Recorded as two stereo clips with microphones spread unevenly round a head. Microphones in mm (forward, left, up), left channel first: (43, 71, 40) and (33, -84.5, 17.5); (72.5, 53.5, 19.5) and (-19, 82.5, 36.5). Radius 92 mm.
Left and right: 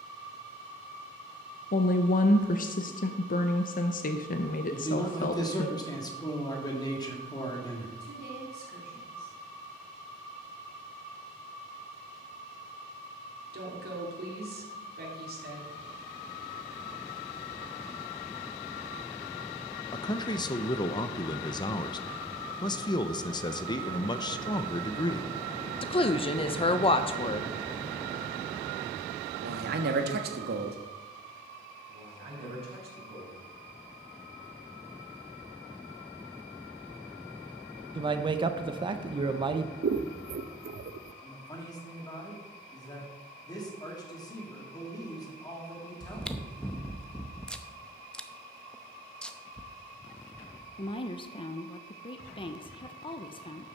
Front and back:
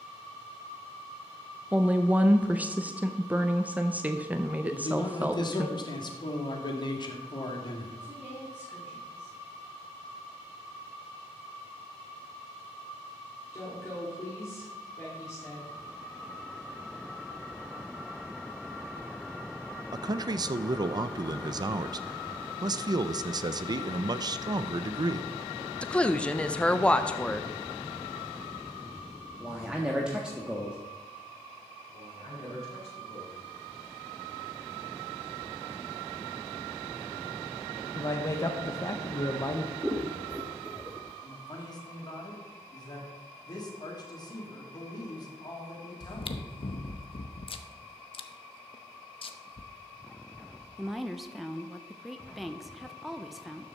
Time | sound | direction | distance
1.7 | a woman speaking | 80° left | 0.7 m
4.7 | a man speaking | 20° left | 1.6 m
8.0 | a woman speaking | 115° right | 3.5 m
13.5 | a woman speaking | 90° right | 3 m
19.9 | a man speaking | 140° left | 0.5 m
25.8 | a woman speaking | 40° left | 0.7 m
29.4 | a man speaking | 110° right | 1.3 m
31.9 | a man speaking | 40° right | 5 m
38.0 | a man speaking | 55° right | 0.7 m
39.8 | scissors | 110° right | 0.5 m
41.2 | a man speaking | 20° left | 3 m
46.0 | chewing | straight ahead | 0.8 m
50.8 | a woman speaking | 55° left | 0.6 m